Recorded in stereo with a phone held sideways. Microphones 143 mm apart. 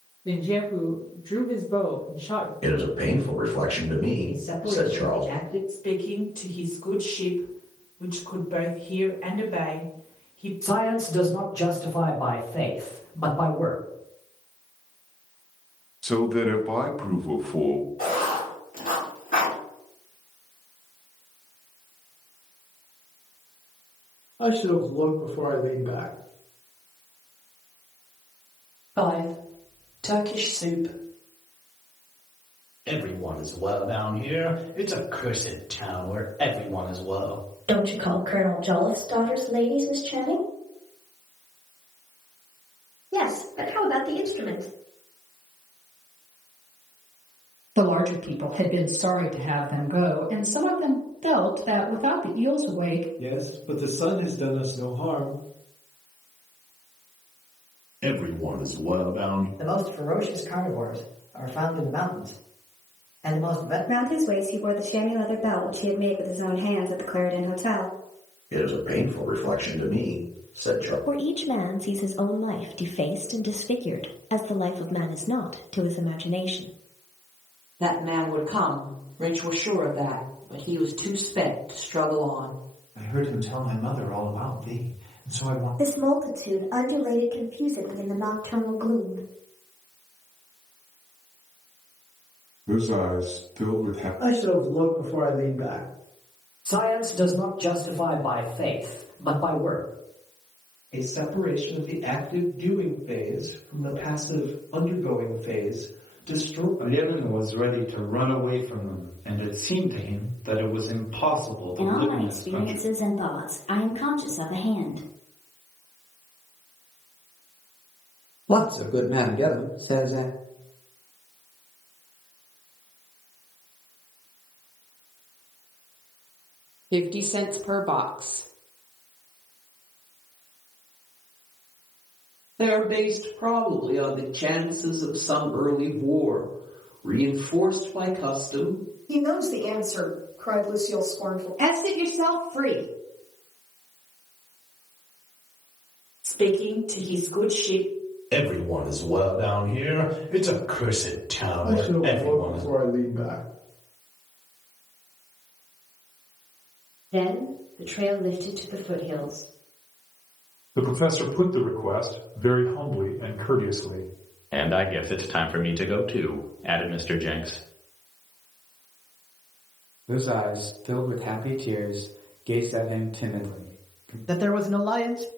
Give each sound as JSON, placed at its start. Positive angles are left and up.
{"t": 0.2, "sound": "a woman speaking", "side_deg": 30, "distance_m": 1.0}
{"t": 2.6, "sound": "a man speaking", "side_deg": 50, "distance_m": 2.0}
{"t": 4.3, "sound": "a man speaking", "side_deg": 75, "distance_m": 1.4}
{"t": 5.7, "sound": "a woman speaking", "side_deg": 65, "distance_m": 2.0}
{"t": 10.6, "sound": "a man speaking", "side_deg": 25, "distance_m": 1.8}
{"t": 16.0, "sound": "a man speaking", "side_deg": 5, "distance_m": 0.6}
{"t": 18.0, "sound": "writing", "side_deg": 70, "distance_m": 1.9}
{"t": 24.4, "sound": "a man speaking", "side_deg": 40, "distance_m": 0.8}
{"t": 29.0, "sound": "a woman speaking", "side_deg": 5, "distance_m": 1.7}
{"t": 32.9, "sound": "a man speaking", "side_deg": 5, "distance_m": 1.4}
{"t": 37.7, "sound": "a woman speaking", "side_deg": -35, "distance_m": 1.5}
{"t": 43.1, "sound": "a woman speaking", "side_deg": -20, "distance_m": 1.3}
{"t": 47.8, "sound": "a woman speaking", "side_deg": -55, "distance_m": 0.9}
{"t": 53.2, "sound": "a man speaking", "side_deg": 50, "distance_m": 1.1}
{"t": 58.0, "sound": "a man speaking", "side_deg": -70, "distance_m": 1.0}
{"t": 59.6, "sound": "a man speaking", "side_deg": 25, "distance_m": 1.8}
{"t": 63.9, "sound": "a woman speaking", "side_deg": 55, "distance_m": 1.0}
{"t": 68.5, "sound": "a man speaking", "side_deg": 55, "distance_m": 1.2}
{"t": 71.1, "sound": "a woman speaking", "side_deg": 50, "distance_m": 0.5}
{"t": 77.8, "sound": "a woman speaking", "side_deg": -40, "distance_m": 1.1}
{"t": 83.0, "sound": "a man speaking", "side_deg": 50, "distance_m": 1.8}
{"t": 85.8, "sound": "a woman speaking", "side_deg": -20, "distance_m": 1.2}
{"t": 92.7, "sound": "a man speaking", "side_deg": -50, "distance_m": 0.8}
{"t": 94.2, "sound": "a man speaking", "side_deg": 20, "distance_m": 2.0}
{"t": 96.7, "sound": "a man speaking", "side_deg": 35, "distance_m": 1.8}
{"t": 100.9, "sound": "a man speaking", "side_deg": 55, "distance_m": 2.0}
{"t": 106.8, "sound": "a man speaking", "side_deg": 65, "distance_m": 1.4}
{"t": 111.8, "sound": "a woman speaking", "side_deg": 50, "distance_m": 0.8}
{"t": 118.5, "sound": "a man speaking", "side_deg": 40, "distance_m": 0.6}
{"t": 126.9, "sound": "a woman speaking", "side_deg": -35, "distance_m": 0.6}
{"t": 132.6, "sound": "a woman speaking", "side_deg": -30, "distance_m": 1.2}
{"t": 139.1, "sound": "a woman speaking", "side_deg": -25, "distance_m": 1.5}
{"t": 141.6, "sound": "a woman speaking", "side_deg": -55, "distance_m": 0.7}
{"t": 146.2, "sound": "a woman speaking", "side_deg": 50, "distance_m": 1.9}
{"t": 148.3, "sound": "a man speaking", "side_deg": 0, "distance_m": 1.5}
{"t": 151.6, "sound": "a man speaking", "side_deg": 10, "distance_m": 0.8}
{"t": 157.1, "sound": "a woman speaking", "side_deg": -45, "distance_m": 1.6}
{"t": 160.8, "sound": "a man speaking", "side_deg": 30, "distance_m": 0.9}
{"t": 164.5, "sound": "a man speaking", "side_deg": 5, "distance_m": 0.6}
{"t": 170.1, "sound": "a man speaking", "side_deg": -35, "distance_m": 0.7}
{"t": 174.3, "sound": "a man speaking", "side_deg": -5, "distance_m": 0.6}